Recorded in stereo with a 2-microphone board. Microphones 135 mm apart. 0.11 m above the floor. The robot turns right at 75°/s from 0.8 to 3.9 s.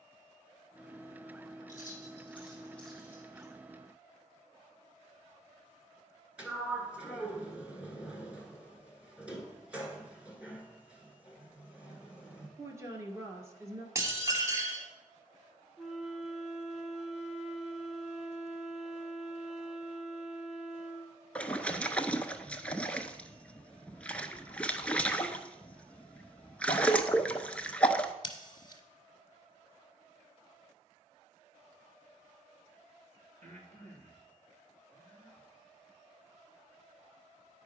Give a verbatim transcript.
Poor Johnny Ross is not...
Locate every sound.
1.7 s keys jangling: 75° left (ahead or behind), 3 m; by 3.5 s 45° right (ahead or behind), 3 m
6.4 s a sliding door: 10° right (ahead or behind), 1.7 m
12.6 s a woman speaking: 20° right (ahead or behind), 1.6 m
13.9 s dishes clattering: 25° right (ahead or behind), 1.4 m
15.8 s a flute: centre (ahead or behind), 0.8 m
21.4 s a splash: 10° left (ahead or behind), 0.6 m
28.2 s scissors: 35° left (ahead or behind), 1.2 m
33.4 s breathing: 65° right (ahead or behind), 4 m